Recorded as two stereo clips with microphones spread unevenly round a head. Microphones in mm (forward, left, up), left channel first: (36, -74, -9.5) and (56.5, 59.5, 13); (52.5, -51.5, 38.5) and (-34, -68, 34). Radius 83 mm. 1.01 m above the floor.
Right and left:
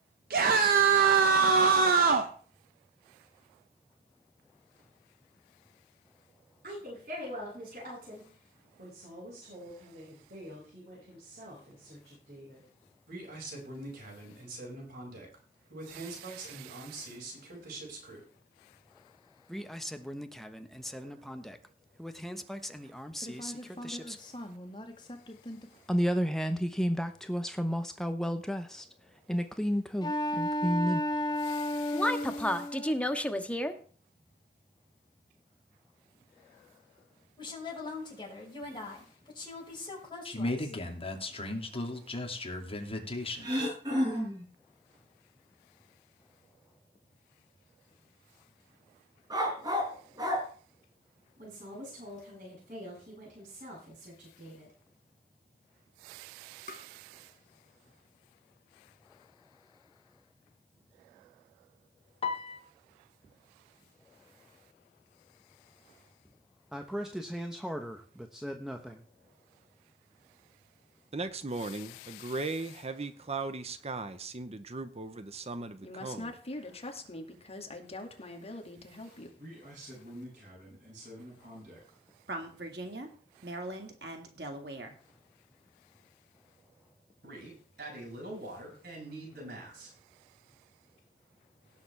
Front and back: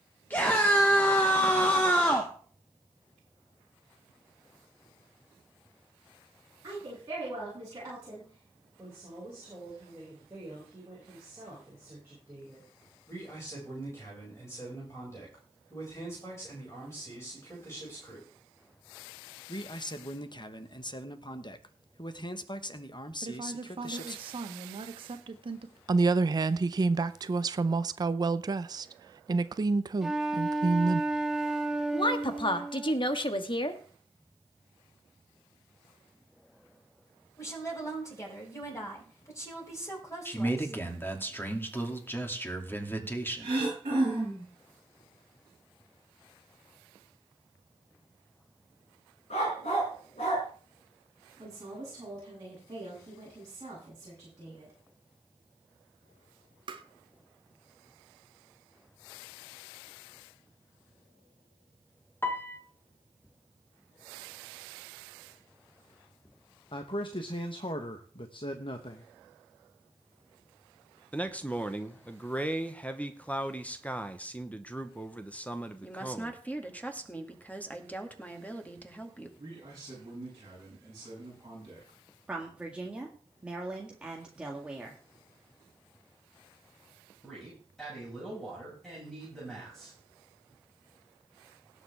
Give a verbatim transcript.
I think very well of Mister Elton. When Saul was told how they had failed, he went himself in search of David. Reed, I said, were in the cabin and set him upon deck, who with handspikes and the armed seas secured the ship's crew. Reed, I said, were in the cabin and seven upon deck, who with handspikes and the armed seas secured the ship's son and not accepted then to... On the other hand, he came back to us from Moscow well dressed, in a clean coat and clean linen. Why, Papa? Did you know she was here? We shall live alone together, you and I, but she will be so close to us. She made again that strange little gesture of invitation. When Saul was told how they had failed, he went himself in search of David. I pressed his hands harder, but said nothing. The next morning, a gray, heavy, cloudy sky seemed to droop over the summit of the cone. You must not fear to trust me, because I doubt my ability to help you. Reed, I said, were in the cabin and seven upon deck. From Virginia, Maryland, and Delaware. Reed, add a little water and knead the mass.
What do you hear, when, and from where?
0.3 s a scream: 85° left, 0.9 m
6.6 s a woman speaking: 125° left, 10 m
8.8 s a woman speaking: 120° left, 5.5 m
13.1 s a man speaking: 80° left, 6 m
19.5 s a man speaking: 15° right, 1.3 m
23.2 s a woman speaking: 160° right, 1.6 m
25.9 s a woman speaking: 175° right, 0.7 m
30.0 s a flute: 85° right, 0.6 m
31.9 s a woman speaking: 20° right, 1.5 m
37.4 s a woman speaking: 40° right, 5.5 m
40.2 s a man speaking: 55° right, 2.5 m
43.4 s throat clearing: 145° left, 7.5 m
49.3 s a dog barking: 20° left, 4 m
51.4 s a woman speaking: 125° left, 8 m
56.7 s tapping: 140° right, 1.3 m
62.2 s a piano: 50° right, 1.1 m
66.7 s a man speaking: 10° right, 1.0 m
71.1 s a man speaking: 80° left, 0.9 m
75.8 s a woman speaking: 60° right, 2.5 m
79.4 s a man speaking: 130° left, 8 m
82.3 s a woman speaking: 110° left, 2.0 m
87.2 s a man speaking: 100° left, 6.5 m